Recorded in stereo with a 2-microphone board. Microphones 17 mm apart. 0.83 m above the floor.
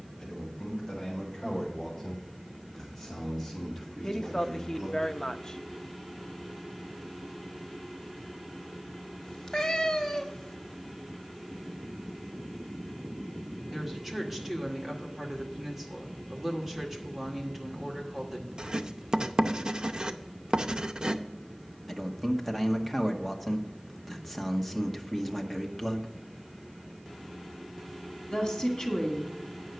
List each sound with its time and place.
0.2 s a man speaking: 50° left (ahead or behind), 4 m; by 5.0 s 15° right (ahead or behind), 2.5 m
4.0 s a woman speaking: 40° left (ahead or behind), 0.6 m
9.2 s a cat meowing: 50° left (ahead or behind), 1.3 m
13.7 s a woman speaking: centre (ahead or behind), 2 m
18.6 s writing: 45° right (ahead or behind), 0.6 m
21.9 s a man speaking: 15° left (ahead or behind), 1.2 m
28.3 s a woman speaking: 60° left (ahead or behind), 2.5 m